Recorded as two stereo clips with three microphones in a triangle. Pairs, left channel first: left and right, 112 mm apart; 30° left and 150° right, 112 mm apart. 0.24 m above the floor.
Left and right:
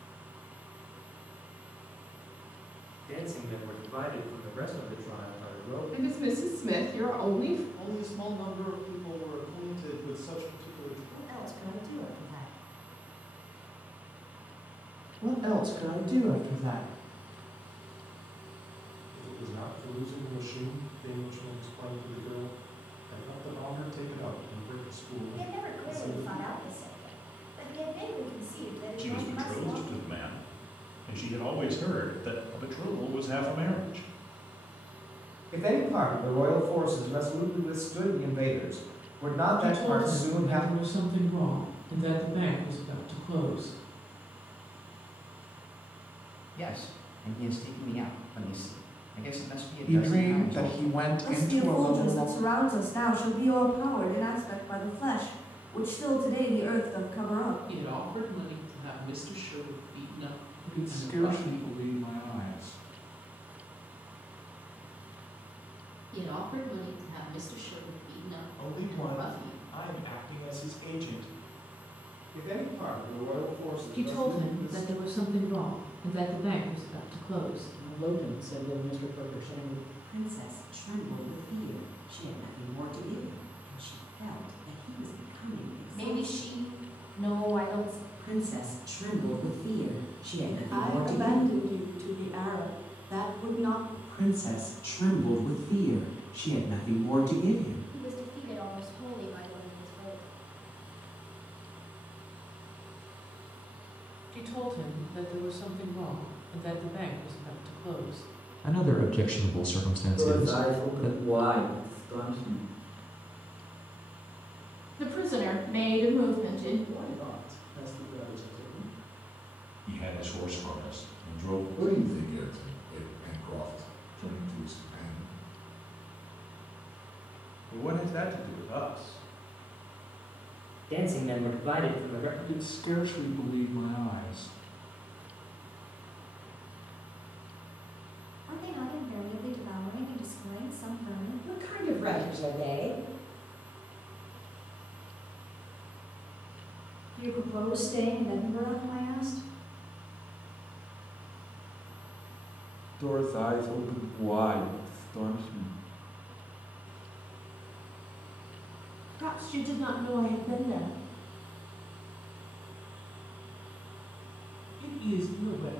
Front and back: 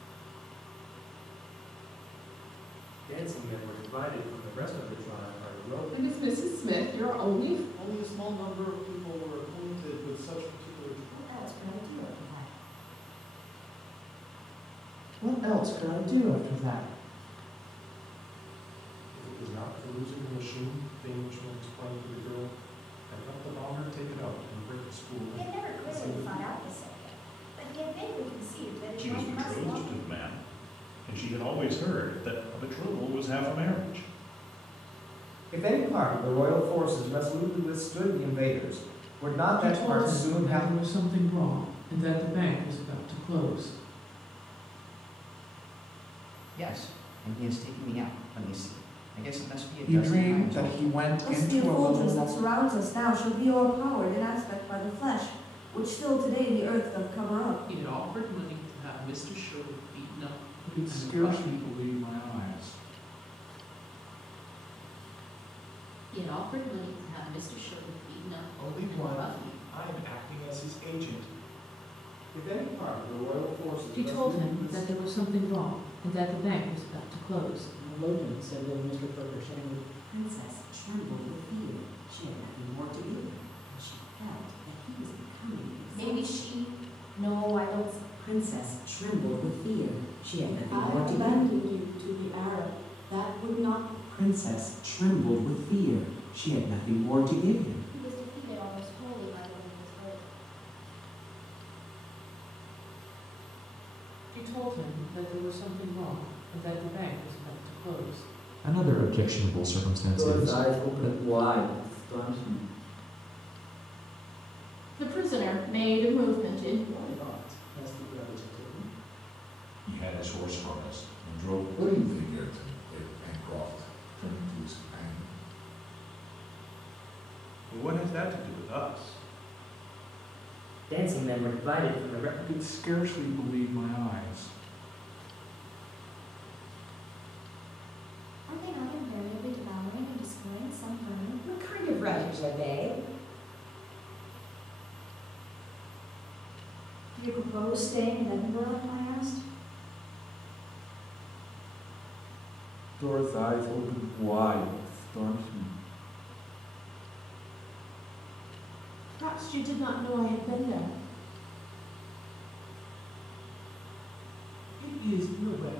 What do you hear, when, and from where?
3.1 s a man speaking: straight ahead, 1.6 m; by 5.8 s 25° right, 3.5 m
5.9 s a woman speaking: 135° right, 1.5 m
7.8 s a man speaking: 80° left, 1.6 m
11.1 s a woman speaking: 140° right, 1.5 m
15.2 s a woman speaking: 115° right, 1.4 m
19.1 s a man speaking: 65° right, 1.7 m
25.4 s a woman speaking: 45° right, 1.3 m
29.0 s a man speaking: 30° right, 1.4 m
35.5 s a man speaking: 115° right, 1.3 m
39.6 s a woman speaking: 70° right, 3 m
46.6 s a man speaking: 130° left, 1.5 m
49.9 s a woman speaking: 35° left, 1.1 m
51.2 s a woman speaking: 40° left, 1.7 m
57.7 s a woman speaking: 65° right, 2 m
60.6 s a man speaking: 35° left, 1.6 m
66.1 s a woman speaking: 45° right, 3 m
68.6 s a man speaking: 65° left, 1.6 m
72.3 s a man speaking: 40° right, 3 m
73.9 s a woman speaking: 20° right, 3.5 m
77.8 s a man speaking: 55° right, 2.5 m
79.9 s a woman speaking: 105° right, 2 m
85.9 s a woman speaking: 10° left, 1.8 m
88.1 s a woman speaking: 40° right, 3 m
90.5 s a woman speaking: 145° right, 1.6 m
94.0 s a woman speaking: 35° left, 1.7 m
97.9 s a woman speaking: 175° right, 1.6 m
104.3 s a woman speaking: 175° right, 1.3 m
108.6 s a man speaking: 175° left, 1.2 m
110.2 s a man speaking: 20° right, 2 m
115.0 s a woman speaking: 25° right, 2 m
116.9 s a man speaking: 25° right, 2.5 m
119.9 s a man speaking: 10° right, 2.5 m
121.8 s a man speaking: 80° right, 2.5 m
127.7 s a man speaking: 110° left, 1.1 m
130.9 s a man speaking: 80° right, 2.5 m
132.4 s a man speaking: 85° left, 1.4 m
138.5 s a woman speaking: 115° right, 1.6 m
141.4 s a woman speaking: 60° right, 2.5 m
147.2 s a woman speaking: 110° right, 2.5 m
153.0 s a man speaking: 25° left, 0.9 m
159.2 s a woman speaking: 20° right, 1.7 m
164.8 s a man speaking: 75° left, 1.8 m